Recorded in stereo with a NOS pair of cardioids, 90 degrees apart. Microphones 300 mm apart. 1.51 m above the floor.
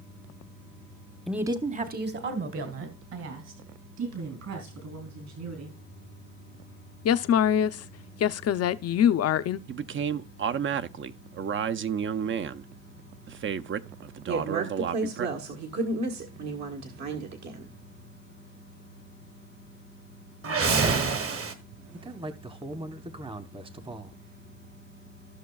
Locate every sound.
1.3 s a woman speaking: straight ahead, 0.8 m; by 5.8 s 65° right, 4.5 m
7.0 s a woman speaking: 55° left, 0.6 m
9.7 s a man speaking: 40° right, 0.6 m
14.3 s a woman speaking: 65° right, 1.6 m
20.4 s a whoosh: 50° right, 1.4 m
21.9 s a man speaking: 15° right, 1.0 m